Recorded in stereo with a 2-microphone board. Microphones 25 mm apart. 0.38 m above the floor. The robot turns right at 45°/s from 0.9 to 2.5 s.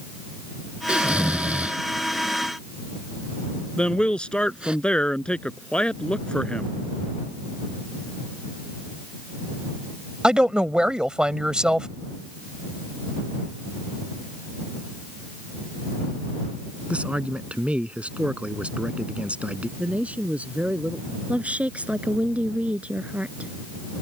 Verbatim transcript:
Then we'll start from there and take a quiet look for him. I don't know where you'll find yourself. This argument, to me, historically, was directed against ideas. The nation was very little. Love shakes like a windy reed your heart.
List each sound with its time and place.
0.9 s snoring: 65° right (ahead or behind); by 4.8 s 45° right (ahead or behind)
3.8 s a man speaking: 40° left (ahead or behind)
10.2 s a woman speaking: 35° right (ahead or behind)
16.9 s a man speaking: 65° right (ahead or behind)
19.8 s a man speaking: 75° right (ahead or behind)
21.3 s a woman speaking: 75° right (ahead or behind)